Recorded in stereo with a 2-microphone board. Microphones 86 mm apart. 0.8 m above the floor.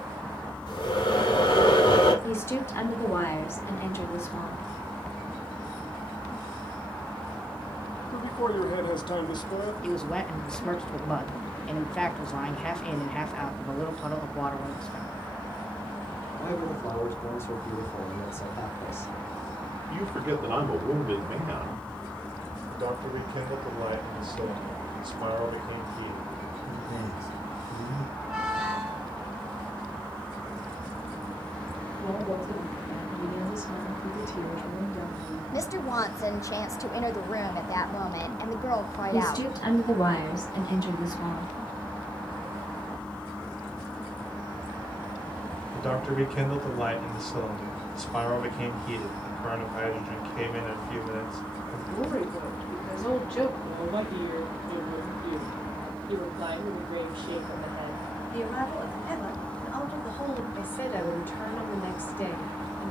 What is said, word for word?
He stooped under the wires and entered the swamp. Before your head has time to swell. It was wet and besmirched with mud, and in fact was lying half in and half out of a little puddle of water where it fell. Why were the flowers grown so beautiful and yet so hapless? You forget that I'm a wounded man. The doctor rekindled the light in his soul, and the spiral became healed. Thanks. Mm-hmm. Well, Walton began to smile through the tears rolling down. Mister Watson chanced to enter the room at that moment, and the girl cried out. He stooped under the wires and entered the swamp. The doctor rekindled the light in the cylinder. The spiral became heated. The current of hydrogen came in in a few minutes. Glory boat, because old joke will lucky your you, he replied with a grave shake of the head. The arrival of Ella and altered the whole. They said I would return on the next day.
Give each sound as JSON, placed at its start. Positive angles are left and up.
{"t": 0.7, "sound": "breathing", "side_deg": 60, "distance_m": 3.0}
{"t": 2.2, "sound": "a woman speaking", "side_deg": 30, "distance_m": 1.8}
{"t": 8.1, "sound": "a man speaking", "side_deg": 60, "distance_m": 1.4}
{"t": 9.8, "sound": "a man speaking", "side_deg": 10, "distance_m": 1.0}
{"t": 16.4, "sound": "a man speaking", "side_deg": 30, "distance_m": 1.9}
{"t": 19.9, "sound": "a man speaking", "side_deg": -20, "distance_m": 2.0}
{"t": 22.7, "sound": "a man speaking", "side_deg": -70, "distance_m": 2.5}
{"t": 26.7, "sound": "a man speaking", "side_deg": 35, "distance_m": 3.5}
{"t": 28.1, "sound": "a squeak", "side_deg": -5, "distance_m": 3.0}
{"t": 32.0, "sound": "a woman speaking", "side_deg": 30, "distance_m": 2.0}
{"t": 35.5, "sound": "a woman speaking", "side_deg": 35, "distance_m": 0.7}
{"t": 39.1, "sound": "a woman speaking", "side_deg": 45, "distance_m": 5.0}
{"t": 45.7, "sound": "a man speaking", "side_deg": 5, "distance_m": 4.0}
{"t": 51.9, "sound": "a woman speaking", "side_deg": 15, "distance_m": 1.5}
{"t": 53.6, "sound": "a woman speaking", "side_deg": -70, "distance_m": 1.3}
{"t": 58.3, "sound": "a woman speaking", "side_deg": 20, "distance_m": 4.5}
{"t": 60.5, "sound": "a woman speaking", "side_deg": 20, "distance_m": 3.5}